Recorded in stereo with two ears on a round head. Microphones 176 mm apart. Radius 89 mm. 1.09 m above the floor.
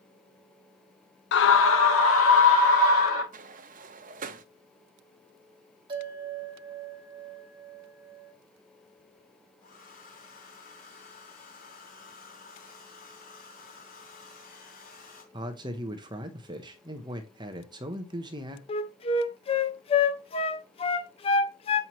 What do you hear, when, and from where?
1.3 s a scream: 55° left (ahead or behind), 0.5 m; by 3.2 s 75° left (ahead or behind), 3 m
3.3 s a sliding door: 45° right (ahead or behind), 0.6 m
5.9 s a bell: 25° right (ahead or behind), 1.4 m
9.6 s a hair dryer: 45° left (ahead or behind), 3 m
15.3 s a man speaking: 20° right (ahead or behind), 0.7 m
18.7 s a flute: 30° left (ahead or behind), 0.7 m